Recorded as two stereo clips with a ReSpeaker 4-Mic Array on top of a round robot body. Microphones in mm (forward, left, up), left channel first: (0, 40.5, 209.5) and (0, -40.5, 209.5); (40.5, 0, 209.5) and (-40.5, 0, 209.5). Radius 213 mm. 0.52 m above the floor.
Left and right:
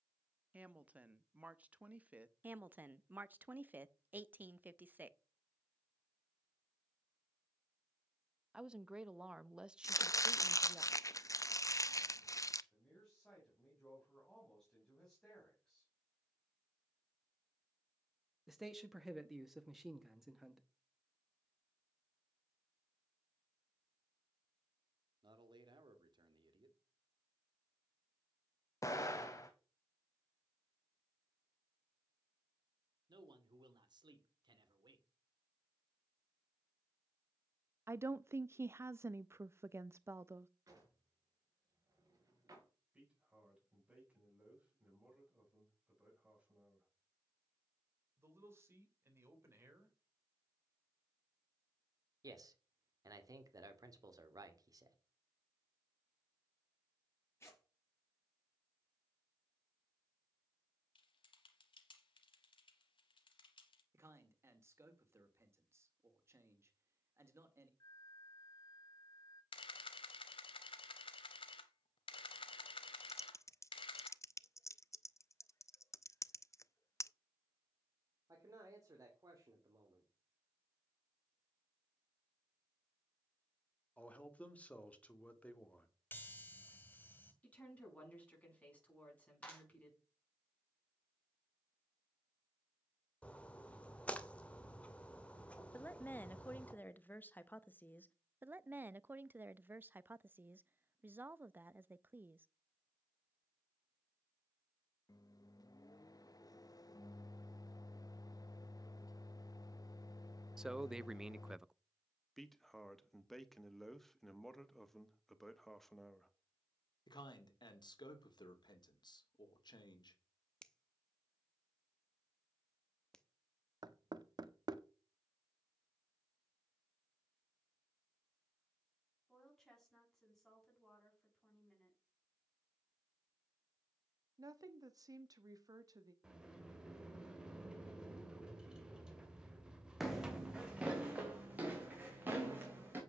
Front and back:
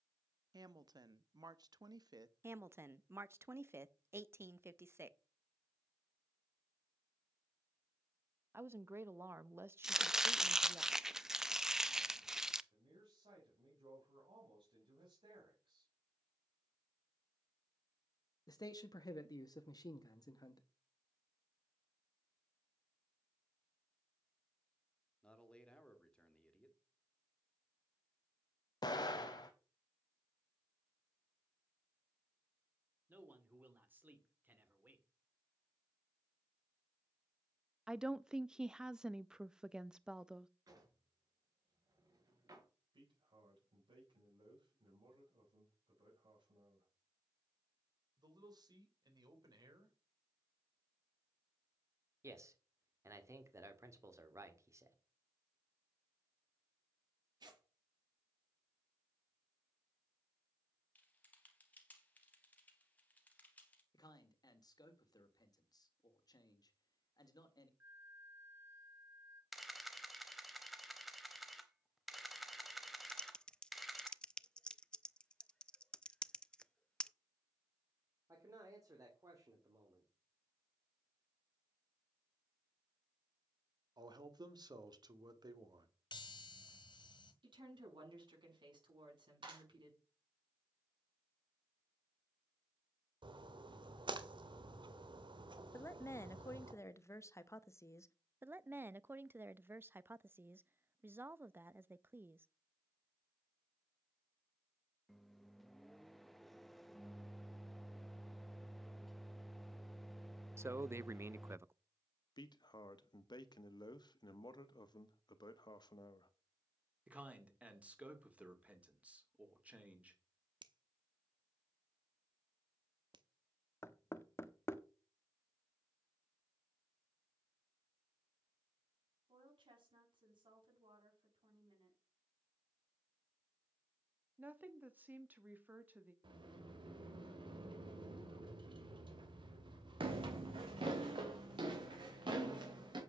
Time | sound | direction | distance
0.5 | a woman speaking | 160° right | 0.9 m
2.4 | a woman speaking | 145° right | 0.9 m
8.5 | a woman speaking | 160° right | 0.8 m
9.8 | chopping | 100° left | 0.9 m
12.7 | a man speaking | 170° left | 4 m
18.5 | a man speaking | 5° right | 1.2 m
25.2 | a man speaking | 75° right | 2.5 m
28.8 | an explosion | 35° left | 0.5 m
33.1 | a man speaking | 115° right | 2 m
37.9 | a woman speaking | 105° right | 0.7 m
40.7 | a drawer | 140° right | 5 m
42.9 | a man speaking | 170° right | 5.5 m
48.2 | a man speaking | 150° right | 3.5 m
52.2 | a man speaking | 130° right | 2.5 m
57.4 | tearing paper | 150° left | 6 m
61.0 | typing on a keyboard | 70° left | 0.6 m
63.9 | a man speaking | 35° right | 2 m
67.8 | a flute | 125° left | 1.4 m
69.5 | a camera shutter | 90° left | 0.7 m
73.1 | typing on a keyboard | 75° left | 0.7 m
78.3 | a man speaking | 135° right | 3 m
84.0 | a man speaking | 160° left | 2.5 m
86.1 | a chime | 25° left | 1.7 m
87.4 | a woman speaking | 165° left | 7 m
89.4 | a clap | 165° left | 6 m
93.2 | a splash | 165° left | 1.6 m
95.7 | a woman speaking | 35° left | 1.2 m
98.4 | a woman speaking | 140° right | 0.7 m
105.1 | a microwave | 90° left | 0.5 m
110.6 | a man speaking | 165° right | 0.7 m
112.4 | a man speaking | 5° left | 1.4 m
117.1 | a man speaking | 110° left | 3 m
120.6 | a finger snap | 170° left | 1.1 m
123.8 | knocking | 60° right | 1.0 m
129.3 | a woman speaking | 175° left | 6.5 m
134.4 | a woman speaking | 115° right | 1.9 m
136.2 | a sliding door | 170° right | 2.5 m
140.0 | footsteps | straight behind | 1.8 m